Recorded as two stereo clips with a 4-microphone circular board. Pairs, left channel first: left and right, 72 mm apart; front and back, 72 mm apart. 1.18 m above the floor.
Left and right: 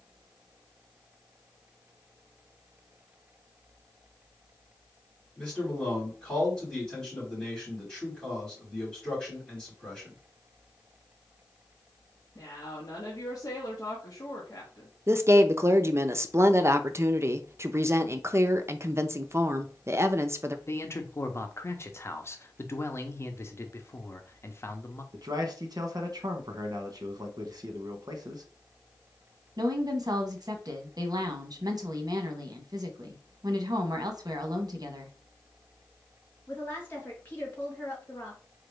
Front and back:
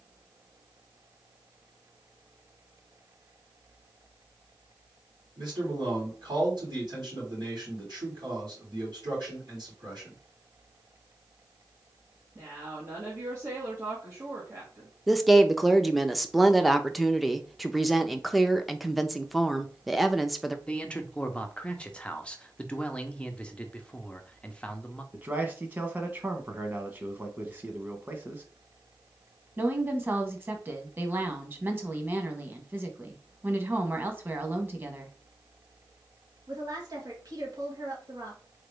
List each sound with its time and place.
5.4 s a man speaking: 165° left, 3.5 m
12.3 s a woman speaking: 135° left, 1.4 m
15.1 s a woman speaking: 90° right, 0.5 m
20.7 s a man speaking: 70° left, 0.7 m
25.1 s a man speaking: 120° right, 1.2 m
29.6 s a woman speaking: 120° right, 1.1 m
36.5 s a woman speaking: 150° left, 2 m